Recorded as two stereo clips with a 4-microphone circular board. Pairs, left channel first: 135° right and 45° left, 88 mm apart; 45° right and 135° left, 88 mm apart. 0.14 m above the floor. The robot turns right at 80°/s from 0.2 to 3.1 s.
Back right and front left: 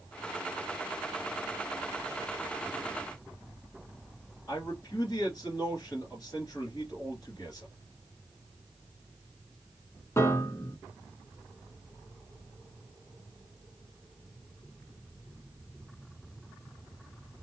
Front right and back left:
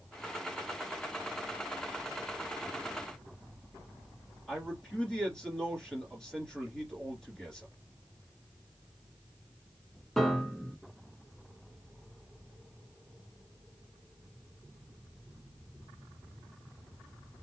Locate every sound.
4.5 s a man speaking: 125° right, 2 m
10.2 s a piano: 130° right, 0.6 m